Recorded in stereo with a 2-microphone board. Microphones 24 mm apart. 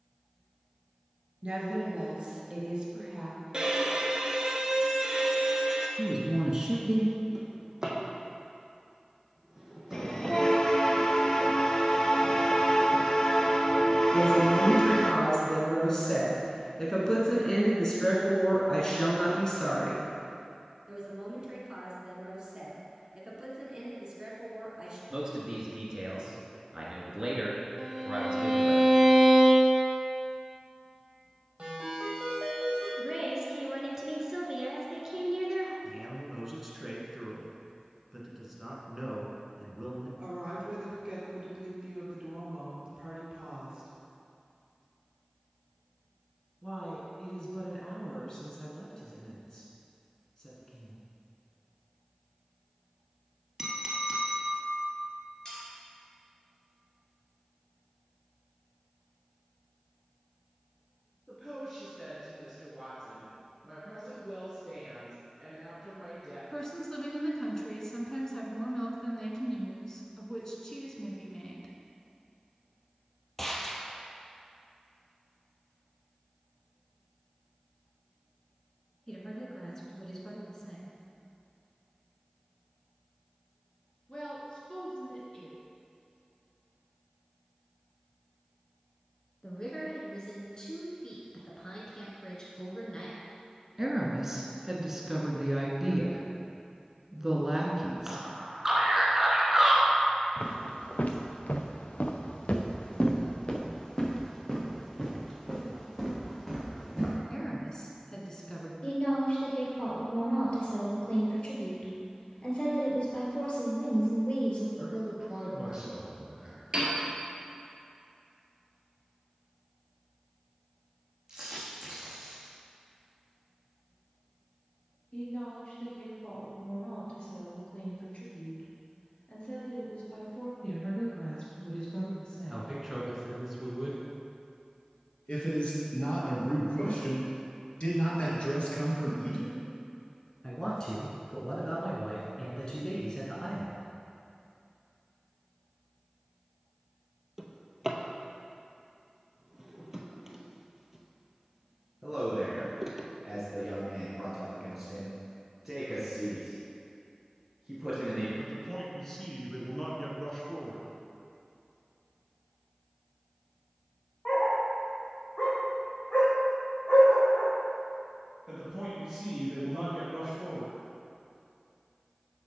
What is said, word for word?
Nevertheless, it is perhaps Hey, you want to shoot, dude? As the momentary pause then rose said, "If it puts an end to this dreadful war, I shall not be sorry." There was a momentary pause, then Rose said, "If it puts an end to this dreadful war, I sh-" Most of these details I noted later, for I was busy letting Grace came running to meet Sylvia as they came near their home. The animal knows its trade thoroughly, but it does not know and will not. Arrived within a together complete view of the Duomo, the party paused. "Why, it is but an hour since I left his Eminence," said the king. "The post," she said to Mister Watson. "My present will stands, and after my death—" Persons living in the country sometimes have more milk than they can use, of which cheese may be made. He hardly grasped what his wife was saying. "Well, s'posen it is." The river had risen two feet at the Pine Camp Bridge overnight. Aramis had discovered the idea. The lackeys. "Clear, time to go." Aramis had discovered. He acknowledged that he had fought with Mornant to settle a claim for tribute, and said that it was by forcing winds and waves of... I'd rather pride myself on that. He acknowledged that he had fought with Mornant to settle a claim for tribute, and said that it was by force... He hardly grasped what his brother was saying. How big trouble for Miss Woodwood? If it is not a rude question, did not that dress come from Eden? I want to, but what about my wife and the two babies at the island? Hello there, as the young man brought up against him. Take a seat. He put him in the... With the point besieged, they will not yet rush forward. At the point besieged, they will not yet rush forward.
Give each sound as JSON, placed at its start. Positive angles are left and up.
{"t": 1.4, "sound": "a woman speaking", "side_deg": -50, "distance_m": 2.0}
{"t": 3.5, "sound": "a violin", "side_deg": -25, "distance_m": 0.9}
{"t": 6.0, "sound": "a man speaking", "side_deg": -30, "distance_m": 1.2}
{"t": 7.3, "sound": "a drawer", "side_deg": -25, "distance_m": 1.7}
{"t": 9.9, "sound": "a bell", "side_deg": 20, "distance_m": 0.6}
{"t": 14.1, "sound": "a woman speaking", "side_deg": 20, "distance_m": 1.4}
{"t": 20.9, "sound": "a woman speaking", "side_deg": -30, "distance_m": 1.8}
{"t": 25.1, "sound": "a man speaking", "side_deg": -30, "distance_m": 1.7}
{"t": 27.8, "sound": "a violin", "side_deg": -5, "distance_m": 1.2}
{"t": 31.6, "sound": "a ringtone", "side_deg": -50, "distance_m": 2.5}
{"t": 33.0, "sound": "a woman speaking", "side_deg": -25, "distance_m": 1.4}
{"t": 35.8, "sound": "a man speaking", "side_deg": -10, "distance_m": 1.4}
{"t": 40.2, "sound": "a woman speaking", "side_deg": -35, "distance_m": 2.5}
{"t": 46.6, "sound": "a woman speaking", "side_deg": 25, "distance_m": 1.7}
{"t": 53.6, "sound": "a clink", "side_deg": -10, "distance_m": 2.0}
{"t": 55.5, "sound": "sawing", "side_deg": 25, "distance_m": 2.5}
{"t": 61.3, "sound": "a woman speaking", "side_deg": 0, "distance_m": 2.0}
{"t": 66.5, "sound": "a woman speaking", "side_deg": 25, "distance_m": 1.1}
{"t": 73.4, "sound": "a gunshot", "side_deg": 5, "distance_m": 0.8}
{"t": 79.1, "sound": "a woman speaking", "side_deg": 20, "distance_m": 1.5}
{"t": 84.1, "sound": "a woman speaking", "side_deg": 40, "distance_m": 2.0}
{"t": 89.4, "sound": "a woman speaking", "side_deg": 35, "distance_m": 1.2}
{"t": 93.8, "sound": "a woman speaking", "side_deg": -15, "distance_m": 1.2}
{"t": 98.1, "sound": "a man speaking", "side_deg": -15, "distance_m": 1.6}
{"t": 100.4, "sound": "footsteps", "side_deg": 60, "distance_m": 0.9}
{"t": 107.3, "sound": "a woman speaking", "side_deg": 25, "distance_m": 1.2}
{"t": 108.8, "sound": "a woman speaking", "side_deg": 50, "distance_m": 2.0}
{"t": 114.8, "sound": "a man speaking", "side_deg": -30, "distance_m": 2.0}
{"t": 116.7, "sound": "a piano", "side_deg": -40, "distance_m": 2.5}
{"t": 121.3, "sound": "a dropped coin", "side_deg": -30, "distance_m": 2.5}
{"t": 125.1, "sound": "a woman speaking", "side_deg": 45, "distance_m": 2.5}
{"t": 130.6, "sound": "a woman speaking", "side_deg": 35, "distance_m": 1.8}
{"t": 132.5, "sound": "a man speaking", "side_deg": -10, "distance_m": 1.6}
{"t": 135.3, "sound": "a man speaking", "side_deg": 55, "distance_m": 2.0}
{"t": 140.4, "sound": "a man speaking", "side_deg": 30, "distance_m": 1.2}
{"t": 147.4, "sound": "a drawer", "side_deg": -10, "distance_m": 0.9}
{"t": 152.0, "sound": "a man speaking", "side_deg": -5, "distance_m": 1.9}
{"t": 158.4, "sound": "a man speaking", "side_deg": 15, "distance_m": 1.4}
{"t": 164.2, "sound": "a dog barking", "side_deg": 35, "distance_m": 2.5}
{"t": 168.5, "sound": "a man speaking", "side_deg": -20, "distance_m": 2.5}